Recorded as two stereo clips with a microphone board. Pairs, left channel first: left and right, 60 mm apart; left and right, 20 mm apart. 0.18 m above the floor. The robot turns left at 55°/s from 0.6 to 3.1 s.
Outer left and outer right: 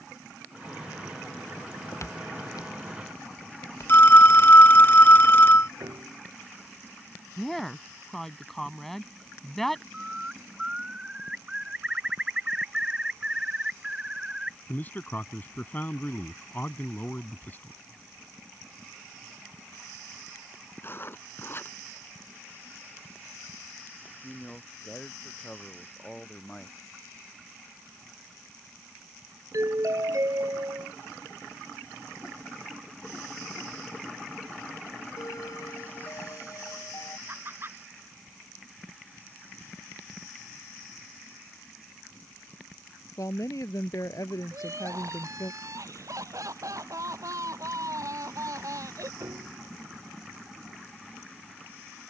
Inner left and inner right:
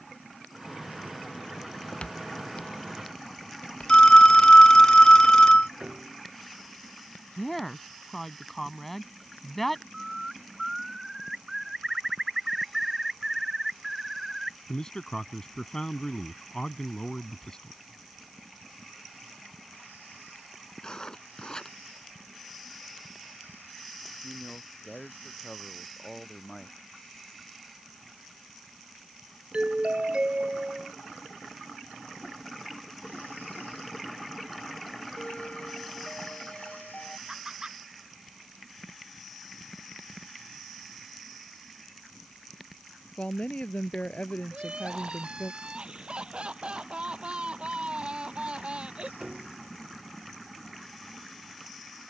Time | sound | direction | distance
1.6 | footsteps | 30° left (ahead or behind) | ?
3.9 | a phone ringing | 40° left (ahead or behind) | ?
5.8 | a piano | 70° right (ahead or behind) | ?
7.4 | a woman speaking | 5° left (ahead or behind) | ?
9.9 | a bird | 15° right (ahead or behind) | ?
14.7 | a man speaking | 35° left (ahead or behind) | ?
20.8 | writing | 40° left (ahead or behind) | ?
24.1 | a man speaking | 15° left (ahead or behind) | ?
29.5 | a doorbell | 65° right (ahead or behind) | ?
35.2 | a doorbell | 80° left | ?
37.3 | laughter | 40° right (ahead or behind) | ?
43.2 | a woman speaking | 70° left (ahead or behind) | ?
44.5 | crying | 65° right (ahead or behind) | ?
49.2 | a piano | 80° right | ?